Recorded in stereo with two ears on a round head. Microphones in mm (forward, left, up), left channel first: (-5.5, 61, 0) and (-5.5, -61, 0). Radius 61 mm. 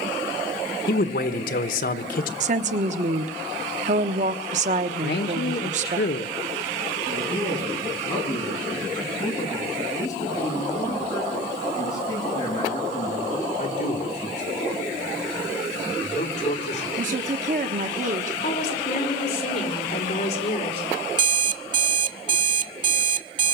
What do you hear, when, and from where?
0.9 s a man speaking: 65° left (ahead or behind), 1.3 m
2.4 s a woman speaking: 55° right (ahead or behind), 1.2 m
5.0 s a man speaking: 80° left, 0.7 m
7.1 s a man speaking: 25° left (ahead or behind), 9 m
13.6 s a man speaking: 50° left (ahead or behind), 4 m
17.0 s a woman speaking: 60° right (ahead or behind), 1.2 m
18.4 s a woman speaking: 50° left (ahead or behind), 4 m
21.2 s an alarm clock: 35° right (ahead or behind), 0.7 m